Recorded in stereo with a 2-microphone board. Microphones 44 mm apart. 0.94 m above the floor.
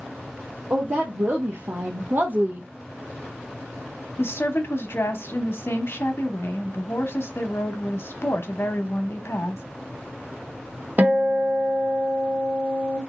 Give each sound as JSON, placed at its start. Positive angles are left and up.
{"t": 0.7, "sound": "a woman speaking", "side_deg": -40, "distance_m": 1.1}
{"t": 4.2, "sound": "a woman speaking", "side_deg": 65, "distance_m": 0.9}
{"t": 11.0, "sound": "a guitar", "side_deg": -40, "distance_m": 1.0}